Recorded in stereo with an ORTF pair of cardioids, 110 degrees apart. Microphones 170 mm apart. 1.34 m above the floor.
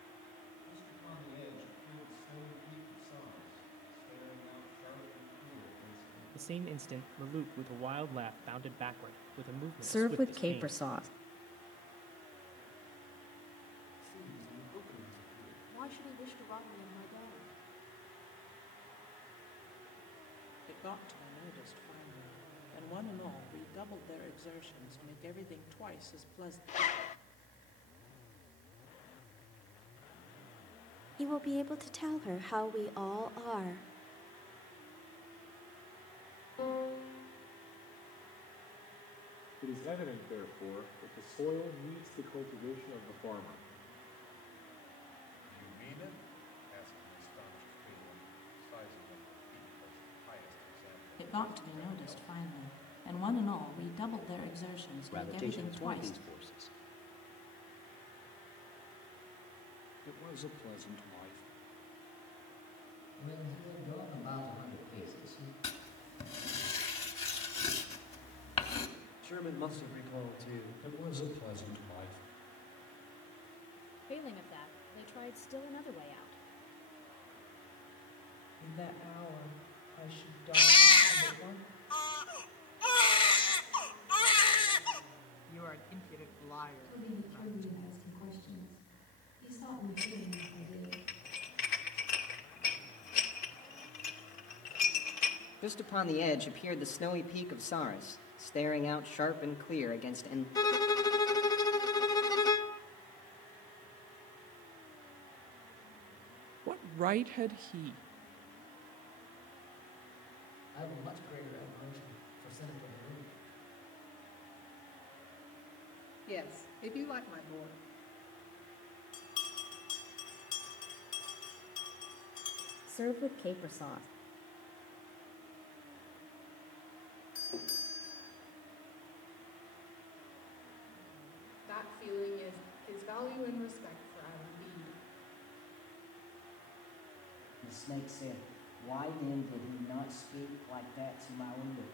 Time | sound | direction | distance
0.7 | a man speaking | 55° left | 8.5 m
6.3 | a man speaking | 40° right | 0.6 m
9.8 | a woman speaking | 5° left | 0.8 m
14.0 | a man speaking | 45° left | 3 m
15.7 | a woman speaking | 60° left | 3.5 m
20.7 | a woman speaking | 55° left | 2.5 m
26.7 | a zipper | 45° left | 0.7 m
31.2 | a woman speaking | straight ahead | 1.0 m
36.6 | a piano | 60° left | 7 m
39.6 | a man speaking | 60° left | 2.5 m
45.5 | a man speaking | 65° left | 5 m
51.2 | a woman speaking | 35° left | 3 m
55.1 | a man speaking | 40° left | 2.0 m
60.0 | a man speaking | 55° left | 2.0 m
63.2 | a man speaking | 50° left | 8.5 m
65.6 | writing | 35° left | 3 m
69.2 | a man speaking | 70° left | 4.5 m
70.8 | a man speaking | 55° left | 6.5 m
74.1 | a woman speaking | 40° left | 1.5 m
78.6 | a woman speaking | 50° left | 7.5 m
80.5 | a baby crying | 30° left | 1.3 m
85.5 | a man speaking | 15° left | 1.9 m
86.8 | a woman speaking | 60° left | 10 m
90.0 | dishes clattering | 65° left | 2.5 m
95.6 | a man speaking | 45° left | 1.7 m
100.5 | a violin | 25° left | 0.9 m
106.7 | a woman speaking | 60° right | 0.6 m
110.7 | a man speaking | 60° left | 9 m
116.3 | a woman speaking | 55° left | 3 m
119.1 | a bell | 55° left | 7 m
122.9 | a woman speaking | 30° left | 1.1 m
127.3 | a doorbell | 55° left | 4 m
131.7 | a woman speaking | 50° left | 5 m
137.6 | a man speaking | 40° left | 3.5 m